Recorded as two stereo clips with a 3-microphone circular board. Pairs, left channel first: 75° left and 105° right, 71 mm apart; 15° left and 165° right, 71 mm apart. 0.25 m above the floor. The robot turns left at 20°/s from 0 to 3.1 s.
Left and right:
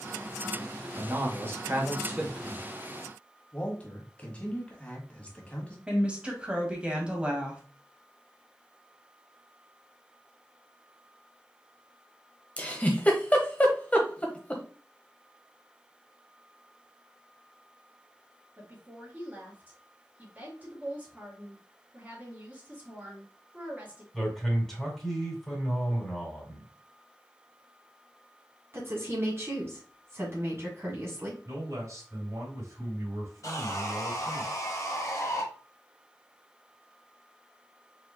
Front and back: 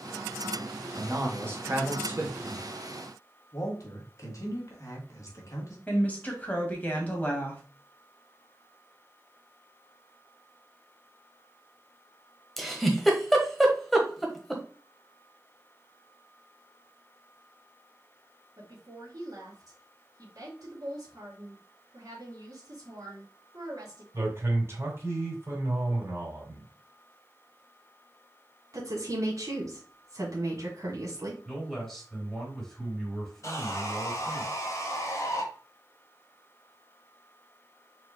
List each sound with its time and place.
1.0 s a man speaking: 125° right, 1.7 m; by 2.6 s 155° right, 1.7 m
3.5 s a man speaking: 10° left, 1.8 m
5.9 s a woman speaking: 40° right, 1.4 m
12.6 s a giggle: 105° left, 1.0 m
18.6 s a woman speaking: 165° right, 2.5 m
24.1 s a man speaking: 165° left, 2.5 m
28.7 s a woman speaking: 145° right, 1.8 m
31.4 s a man speaking: 70° right, 3 m
33.4 s sawing: 45° left, 1.4 m